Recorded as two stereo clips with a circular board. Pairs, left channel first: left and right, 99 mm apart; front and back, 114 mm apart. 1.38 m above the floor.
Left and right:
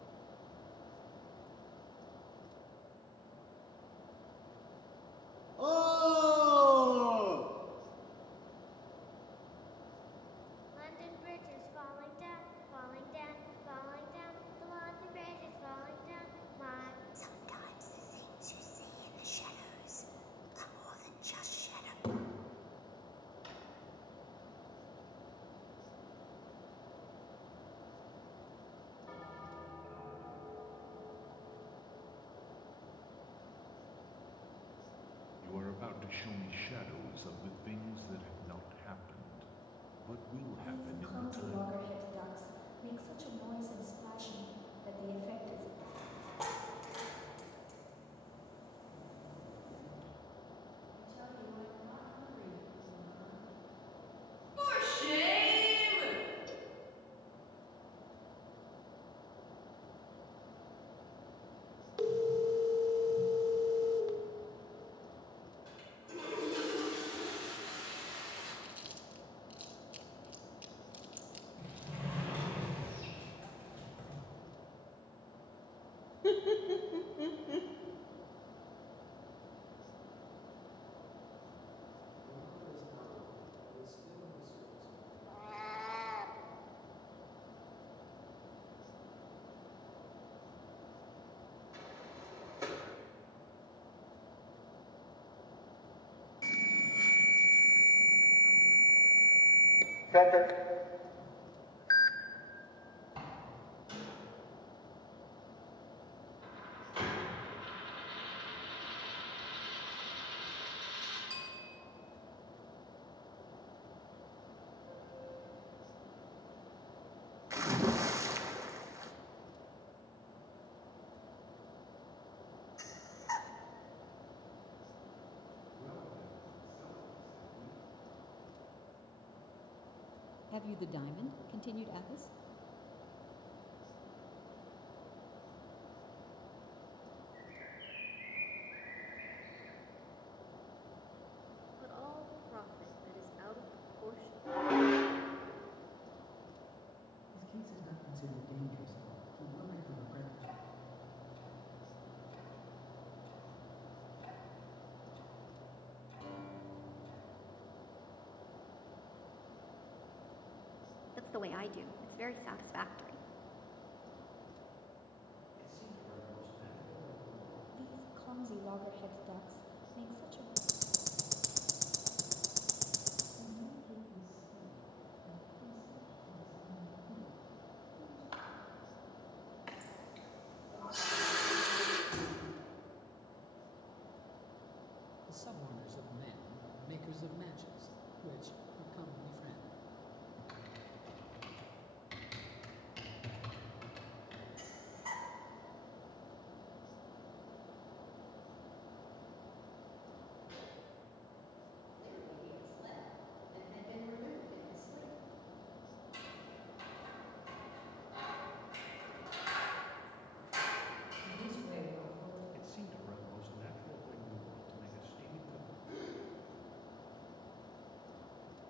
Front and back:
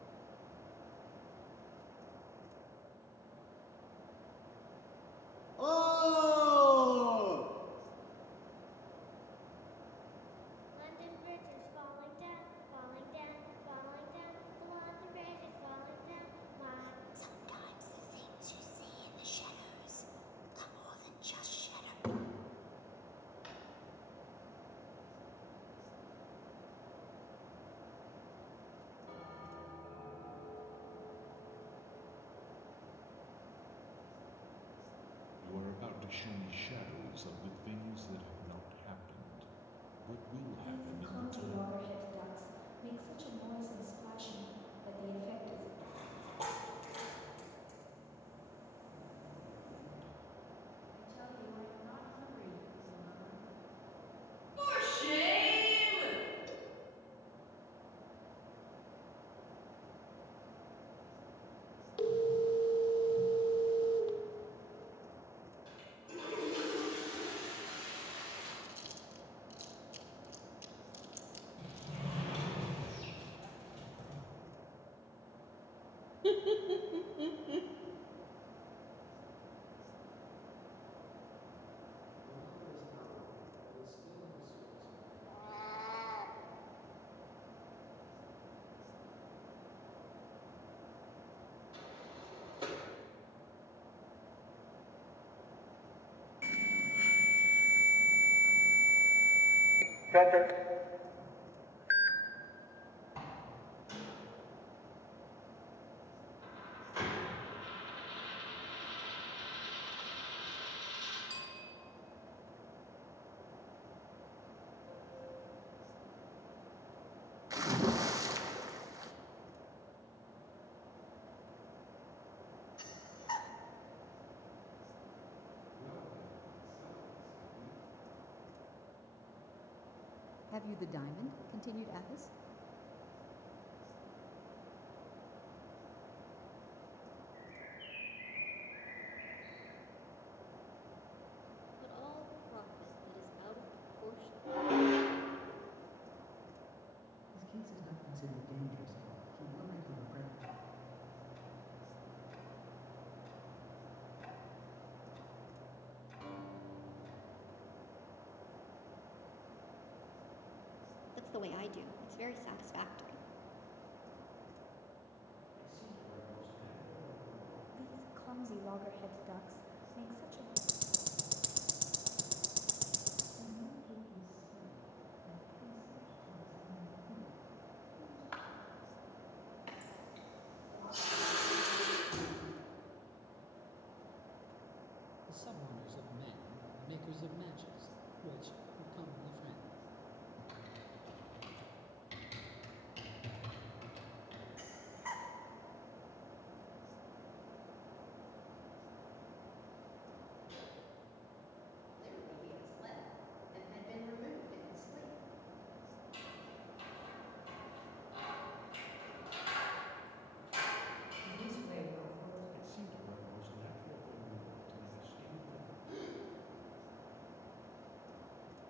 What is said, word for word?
Oh! London Bridge is falling down, falling down, falling down. The London Bridge is falling down. Mom. Sometimes the things you see in the shadows are more than just shadows. You are about to show me shadows of the things that have not happened, but will happen in the time. Overhead ducts make such a noise and splashing that the effect is... I tell you, I am not hungry, Mom. For shame! Your mother is dying, but is still in the service ward. Center. Well then, sell it, Saki. Have you the diamond? Continued Athos. But all profit that is out of proportion... His case is not considered dangerous at all. He will make a regrettable... That's the way I do. It's very satisfactory. It seems you are the most magical light in the world. These clumsy loggerhead ducks make such a... He might take his skill from presage to his own food. Who's... The summoners of men are the makers of matches, which become befriend. Lately he has left and had been removed in his sleep. In this way, our world... It seemed to her the most natural thing in the world to make a steam film.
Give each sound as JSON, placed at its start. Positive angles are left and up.
{"t": 5.6, "sound": "a shout", "azimuth_deg": -80, "distance_m": 1.3}
{"t": 10.7, "sound": "singing", "azimuth_deg": 180, "distance_m": 0.9}
{"t": 17.1, "sound": "whispering", "azimuth_deg": 40, "distance_m": 0.6}
{"t": 22.0, "sound": "a thud", "azimuth_deg": 105, "distance_m": 2.0}
{"t": 23.4, "sound": "a drawer", "azimuth_deg": -100, "distance_m": 1.9}
{"t": 29.1, "sound": "a bell", "azimuth_deg": 170, "distance_m": 2.5}
{"t": 35.4, "sound": "a man speaking", "azimuth_deg": -160, "distance_m": 0.9}
{"t": 40.6, "sound": "a woman speaking", "azimuth_deg": -145, "distance_m": 3.0}
{"t": 45.8, "sound": "a dropped coin", "azimuth_deg": 180, "distance_m": 4.5}
{"t": 50.9, "sound": "a woman speaking", "azimuth_deg": -75, "distance_m": 2.0}
{"t": 54.6, "sound": "a shout", "azimuth_deg": -175, "distance_m": 5.5}
{"t": 56.5, "sound": "a cowbell", "azimuth_deg": 85, "distance_m": 1.7}
{"t": 62.0, "sound": "a phone ringing", "azimuth_deg": -40, "distance_m": 0.9}
{"t": 65.7, "sound": "a toilet flushing", "azimuth_deg": -130, "distance_m": 5.0}
{"t": 68.6, "sound": "chewing", "azimuth_deg": -140, "distance_m": 0.8}
{"t": 71.6, "sound": "a sliding door", "azimuth_deg": -160, "distance_m": 3.0}
{"t": 76.2, "sound": "laughter", "azimuth_deg": 145, "distance_m": 0.5}
{"t": 82.2, "sound": "a man speaking", "azimuth_deg": -135, "distance_m": 4.5}
{"t": 85.3, "sound": "a cat meowing", "azimuth_deg": 5, "distance_m": 0.8}
{"t": 91.7, "sound": "a sliding door", "azimuth_deg": -140, "distance_m": 1.6}
{"t": 96.4, "sound": "an alarm", "azimuth_deg": 120, "distance_m": 0.6}
{"t": 103.2, "sound": "a door slam", "azimuth_deg": -115, "distance_m": 3.5}
{"t": 106.4, "sound": "a dropped coin", "azimuth_deg": -125, "distance_m": 4.0}
{"t": 111.3, "sound": "a bell", "azimuth_deg": -150, "distance_m": 2.0}
{"t": 114.9, "sound": "a piano", "azimuth_deg": -120, "distance_m": 4.5}
{"t": 117.5, "sound": "a splash", "azimuth_deg": -135, "distance_m": 0.5}
{"t": 122.8, "sound": "breathing", "azimuth_deg": 40, "distance_m": 0.5}
{"t": 125.7, "sound": "a man speaking", "azimuth_deg": -155, "distance_m": 3.0}
{"t": 130.5, "sound": "a woman speaking", "azimuth_deg": 65, "distance_m": 0.5}
{"t": 137.3, "sound": "a bird", "azimuth_deg": -40, "distance_m": 1.5}
{"t": 141.8, "sound": "a woman speaking", "azimuth_deg": -25, "distance_m": 0.8}
{"t": 144.4, "sound": "dishes clattering", "azimuth_deg": 170, "distance_m": 1.4}
{"t": 147.3, "sound": "a man speaking", "azimuth_deg": 130, "distance_m": 1.6}
{"t": 150.3, "sound": "ticking", "azimuth_deg": 95, "distance_m": 3.0}
{"t": 156.2, "sound": "a guitar", "azimuth_deg": 100, "distance_m": 3.5}
{"t": 161.2, "sound": "a woman speaking", "azimuth_deg": 15, "distance_m": 0.5}
{"t": 165.6, "sound": "a man speaking", "azimuth_deg": -140, "distance_m": 5.5}
{"t": 167.7, "sound": "a woman speaking", "azimuth_deg": -110, "distance_m": 0.9}
{"t": 170.6, "sound": "ticking", "azimuth_deg": -140, "distance_m": 0.6}
{"t": 173.4, "sound": "a woman speaking", "azimuth_deg": -105, "distance_m": 2.0}
{"t": 178.3, "sound": "a clap", "azimuth_deg": -75, "distance_m": 1.9}
{"t": 179.7, "sound": "a running tap", "azimuth_deg": 180, "distance_m": 1.9}
{"t": 182.1, "sound": "a thud", "azimuth_deg": 160, "distance_m": 5.0}
{"t": 185.3, "sound": "a man speaking", "azimuth_deg": -135, "distance_m": 0.8}
{"t": 190.4, "sound": "typing on a keyboard", "azimuth_deg": 175, "distance_m": 1.9}
{"t": 194.6, "sound": "breathing", "azimuth_deg": -105, "distance_m": 1.2}
{"t": 200.5, "sound": "a microwave", "azimuth_deg": -165, "distance_m": 6.0}
{"t": 202.0, "sound": "a woman speaking", "azimuth_deg": -85, "distance_m": 3.5}
{"t": 206.1, "sound": "scissors", "azimuth_deg": -140, "distance_m": 4.5}
{"t": 211.2, "sound": "a woman speaking", "azimuth_deg": -115, "distance_m": 4.0}
{"t": 212.5, "sound": "a man speaking", "azimuth_deg": -170, "distance_m": 2.0}
{"t": 215.9, "sound": "a gasp", "azimuth_deg": 160, "distance_m": 4.5}